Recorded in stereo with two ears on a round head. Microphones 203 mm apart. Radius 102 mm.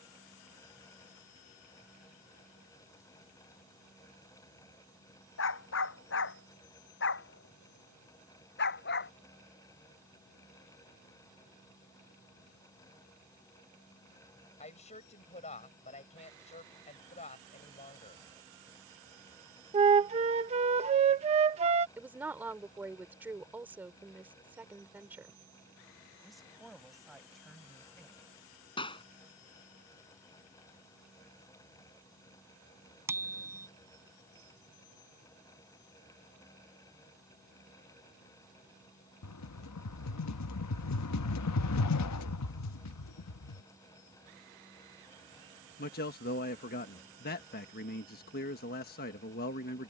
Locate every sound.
5.4 s a dog barking: 60° left (ahead or behind); by 9.1 s 50° left (ahead or behind)
14.6 s a woman speaking: 30° left (ahead or behind)
19.7 s a flute: 30° right (ahead or behind)
22.0 s a woman speaking: 10° right (ahead or behind)
26.2 s a man speaking: centre (ahead or behind)
28.8 s a clap: 20° left (ahead or behind)
33.1 s a bicycle bell: 10° right (ahead or behind)
39.2 s a rattle: 80° left
45.8 s a man speaking: 45° left (ahead or behind)